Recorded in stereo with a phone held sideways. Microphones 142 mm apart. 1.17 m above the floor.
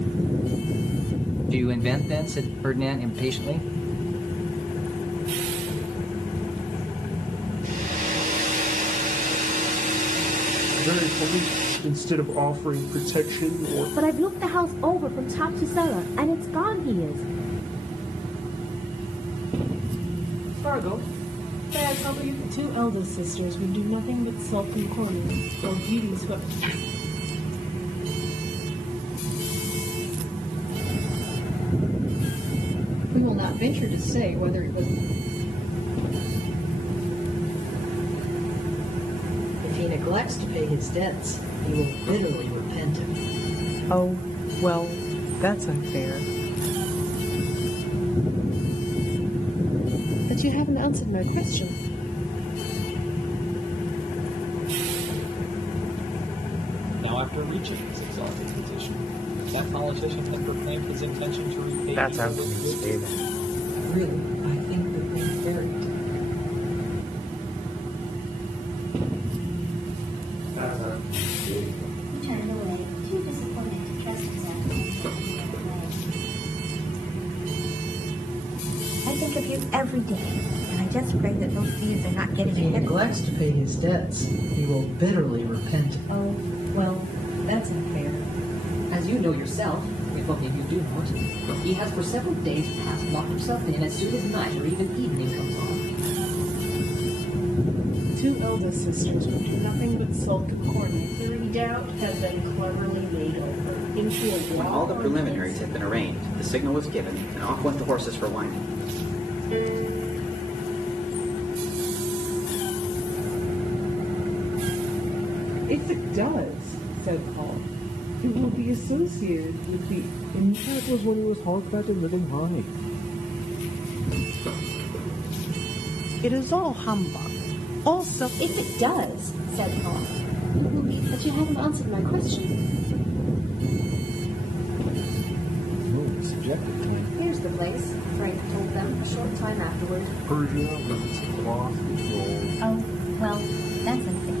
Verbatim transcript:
Do you invent then? Said Ferdinand impatiently. Very funny. Instead of offering protection or... But I've looked the house over from top to cellar, and it's gone, he is. Fargo, may I trouble you? The two eldest sisters would do nothing but sulk in corners, while beauty swept. We will not venture to say whether it was... If he neglects to pay his debts, he will bitterly repent it. Oh, well, that's unfair. But you haven't answered my question. Now, after reaching his exalted position, that politician had proclaimed his intention to repay... That's how he's paid. Really, I think that they buried it. Every day, and I just pray that those thieves are not getting... If he neglects to pay his debts, he will bitterly repent. Oh, well, that's unfair. As you know yourself, if only you do not, he has for several days past locked himself in as soon as night or even evening comes on. Two eldest sisters would do nothing but sulk a corner. Their doubt had been cleverly made over into a... When all the preliminaries had been arranged, the signal was given, and off went the horses for winding. If it does, said Paul, it will be associated with the... And that was when he was hog-fat and living high. It is all humbug. Also... If it does, said Paul, it will be... But you haven't answered my question. No, subjective time. Here's the place. Frank told them a short time afterward. Persia, limits, cloth, gold. Oh, well, that's unfair.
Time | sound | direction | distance
1.5 | a man speaking | centre (ahead or behind) | 1.3 m
7.6 | a hair dryer | 65° right (ahead or behind) | 2 m
10.8 | a man speaking | 30° right (ahead or behind) | 1.5 m
14.0 | a woman speaking | 10° right (ahead or behind) | 0.7 m
20.6 | a man speaking | 10° right (ahead or behind) | 3.5 m
22.4 | a woman speaking | 50° right (ahead or behind) | 2 m
26.6 | tapping | 60° right (ahead or behind) | 9 m
33.1 | a woman speaking | 80° right | 1.6 m
39.6 | a woman speaking | 50° right (ahead or behind) | 4 m
43.9 | a woman speaking | 15° left (ahead or behind) | 0.8 m
50.3 | a woman speaking | 75° left (ahead or behind) | 0.6 m
57.0 | a man speaking | 50° right (ahead or behind) | 1.6 m
62.0 | a man speaking | 5° left (ahead or behind) | 0.7 m
63.9 | a woman speaking | 40° right (ahead or behind) | 5 m
70.5 | a man speaking | 45° right (ahead or behind) | 7.5 m
72.1 | a woman speaking | 35° right (ahead or behind) | 6.5 m
79.1 | a woman speaking | 15° right (ahead or behind) | 1.6 m
82.4 | a woman speaking | 35° right (ahead or behind) | 5.5 m
86.1 | a woman speaking | 65° right (ahead or behind) | 6 m
88.9 | a man speaking | 35° right (ahead or behind) | 2.5 m
98.1 | a woman speaking | 75° right (ahead or behind) | 2.5 m
101.2 | a woman speaking | 70° right (ahead or behind) | 4 m
104.6 | a man speaking | 10° right (ahead or behind) | 4.5 m
109.5 | a piano | 65° right (ahead or behind) | 5.5 m
115.7 | a woman speaking | 65° right (ahead or behind) | 1.4 m
120.7 | a man speaking | 50° left (ahead or behind) | 0.6 m
126.2 | a woman speaking | 10° left (ahead or behind) | 0.6 m
128.4 | a woman speaking | 35° right (ahead or behind) | 2.5 m
131.1 | a woman speaking | 35° right (ahead or behind) | 2.5 m
135.9 | a man speaking | 80° right | 1.3 m
137.2 | a woman speaking | 25° right (ahead or behind) | 2.5 m
140.3 | a man speaking | 5° right (ahead or behind) | 1.7 m
142.6 | a woman speaking | 10° right (ahead or behind) | 3 m